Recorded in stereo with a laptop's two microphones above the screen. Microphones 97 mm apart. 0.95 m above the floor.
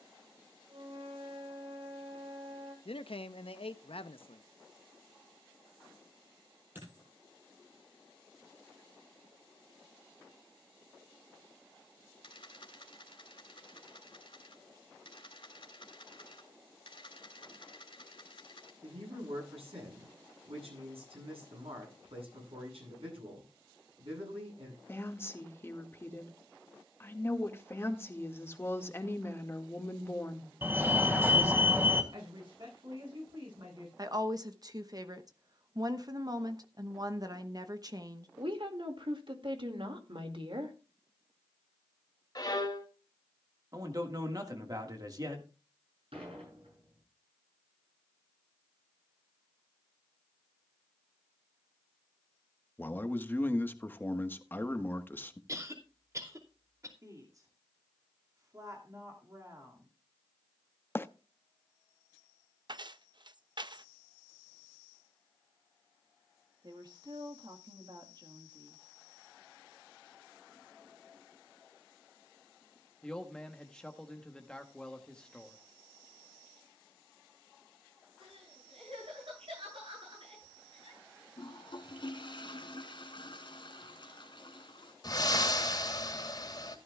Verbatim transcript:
Dinner came, and they ate ravenously. The Hebrew word for sin, which means to miss the mark placed before each individual, vividly and fancy, he repeated. I know what fancy is as well as any man or woman born. As respectfully as you please, my dear. I always have two favorites, one for the moment and one that I never change. We have no proof that they do not, my dear. No one don't know nothing about it as yet. While I was viewing this performance, I remarked a feet, flat, not round. They were still talking about Jonesy. The old man had shuffled into the dark well of his store.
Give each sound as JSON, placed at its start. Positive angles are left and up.
{"t": 0.7, "sound": "a flute", "side_deg": -80, "distance_m": 2.0}
{"t": 2.9, "sound": "a man speaking", "side_deg": 70, "distance_m": 0.7}
{"t": 6.8, "sound": "a dropped coin", "side_deg": -20, "distance_m": 6.0}
{"t": 12.2, "sound": "a camera shutter", "side_deg": 65, "distance_m": 2.5}
{"t": 18.8, "sound": "a man speaking", "side_deg": -80, "distance_m": 9.0}
{"t": 24.9, "sound": "a woman speaking", "side_deg": 25, "distance_m": 1.7}
{"t": 30.6, "sound": "a fire alarm", "side_deg": -25, "distance_m": 1.3}
{"t": 32.1, "sound": "a woman speaking", "side_deg": -55, "distance_m": 9.0}
{"t": 34.0, "sound": "a woman speaking", "side_deg": -45, "distance_m": 0.9}
{"t": 38.4, "sound": "a woman speaking", "side_deg": -60, "distance_m": 2.0}
{"t": 42.4, "sound": "a violin", "side_deg": 45, "distance_m": 2.5}
{"t": 43.7, "sound": "a man speaking", "side_deg": -40, "distance_m": 1.6}
{"t": 46.1, "sound": "dishes clattering", "side_deg": -75, "distance_m": 8.5}
{"t": 52.8, "sound": "a man speaking", "side_deg": 20, "distance_m": 1.2}
{"t": 55.5, "sound": "a cough", "side_deg": -35, "distance_m": 2.5}
{"t": 57.0, "sound": "a woman speaking", "side_deg": -35, "distance_m": 2.0}
{"t": 61.0, "sound": "a bird", "side_deg": 25, "distance_m": 0.7}
{"t": 62.7, "sound": "keys jangling", "side_deg": -55, "distance_m": 0.5}
{"t": 66.6, "sound": "a woman speaking", "side_deg": -50, "distance_m": 1.5}
{"t": 73.0, "sound": "a man speaking", "side_deg": 10, "distance_m": 1.1}
{"t": 78.2, "sound": "crying", "side_deg": -75, "distance_m": 9.0}
{"t": 81.4, "sound": "a toilet flushing", "side_deg": 60, "distance_m": 1.7}
{"t": 85.0, "sound": "breathing", "side_deg": 45, "distance_m": 2.5}